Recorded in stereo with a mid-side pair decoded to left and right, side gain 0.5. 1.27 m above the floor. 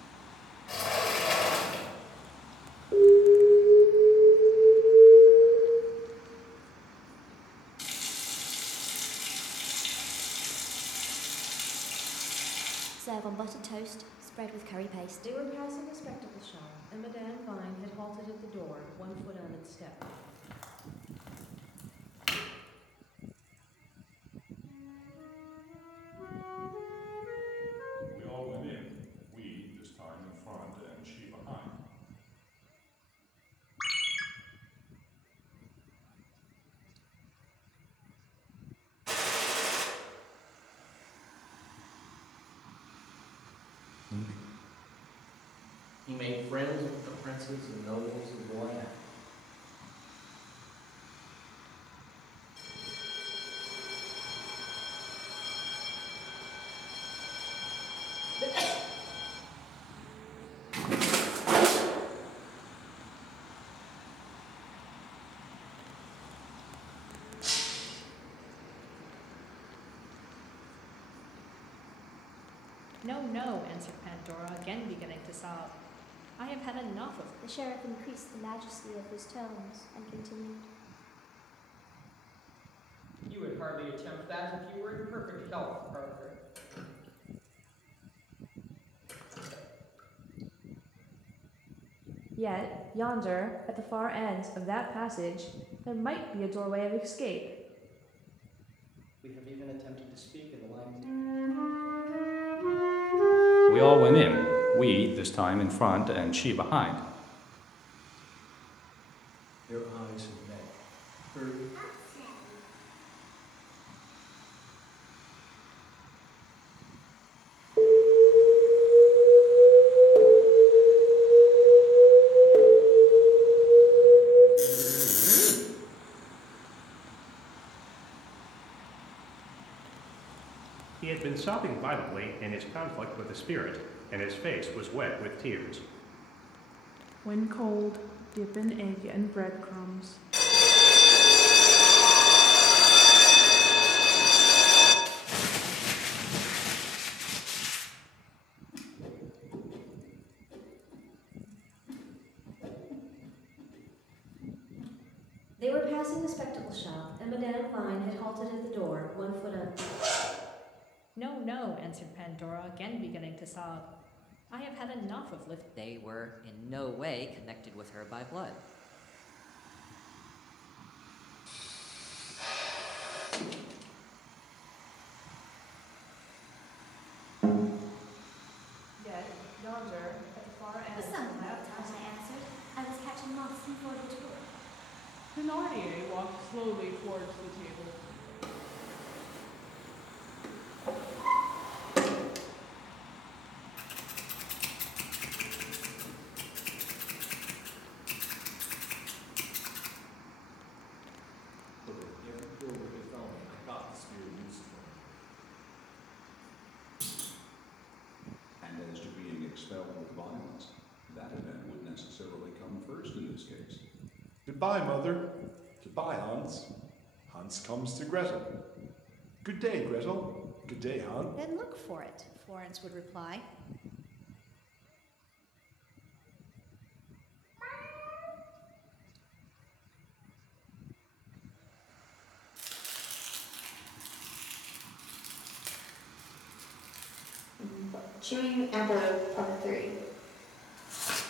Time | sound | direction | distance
0.7 | a sliding door | 40° left | 1.6 m
2.9 | an alarm | 50° right | 2 m
7.8 | a running tap | 20° left | 1.8 m
13.0 | a woman speaking | 60° right | 0.6 m
15.2 | a woman speaking | 20° left | 1.8 m
20.0 | a crack | 10° left | 1.9 m
24.7 | a flute | 55° left | 1.5 m
28.1 | a man speaking | 15° right | 3 m
33.8 | a ringtone | 15° left | 1.0 m
39.1 | a gunshot | 40° right | 1.9 m
44.1 | breathing | 20° right | 0.8 m
46.1 | a man speaking | 65° right | 2 m
52.6 | a bell | 50° left | 1.1 m
58.4 | a sneeze | 20° left | 1.6 m
60.7 | a splash | 50° right | 0.7 m
67.4 | breaking glass | 25° right | 3.5 m
73.0 | a woman speaking | 40° right | 1.0 m
77.4 | a woman speaking | 20° left | 0.7 m
83.3 | a woman speaking | 20° right | 3 m
86.5 | dripping | 5° left | 1.4 m
92.4 | a woman speaking | 25° right | 0.7 m
99.2 | a man speaking | 25° right | 2.5 m
101.0 | a flute | 25° right | 3 m
103.7 | a man speaking | 25° left | 0.7 m
109.7 | a man speaking | 15° right | 2.0 m
111.7 | a child speaking | 55° right | 2.5 m
117.8 | an alarm | 30° right | 3 m
124.6 | a zipper | 40° left | 0.7 m
131.0 | a man speaking | 40° right | 0.9 m
137.2 | a woman speaking | 5° right | 0.7 m
140.3 | a bell | 45° left | 0.7 m
145.1 | crumpling | 55° left | 0.8 m
148.7 | a whoosh | 50° left | 1.7 m
155.6 | a woman speaking | 50° right | 3 m
159.8 | a zipper | 65° right | 2.5 m
161.2 | a woman speaking | 40° left | 0.9 m
165.8 | a man speaking | 15° left | 0.6 m
171.5 | a pop | 15° left | 0.9 m
177.4 | a guitar | 45° right | 2 m
179.0 | a woman speaking | 45° right | 2.5 m
181.0 | a woman speaking | 35° right | 2.5 m
185.4 | a woman speaking | 5° right | 0.9 m
188.4 | a drawer | 20° right | 1.4 m
193.8 | scissors | 60° left | 1.0 m
201.9 | a man speaking | 40° right | 2.5 m
207.0 | a clunk | 30° right | 3.5 m
208.6 | a man speaking | 40° left | 1.2 m
214.5 | a man speaking | 50° right | 1.2 m
221.4 | a woman speaking | 40° right | 0.8 m
227.6 | a cat meowing | 35° right | 2 m
232.6 | chopping | 50° right | 1.2 m
237.6 | chewing | 20° left | 1.2 m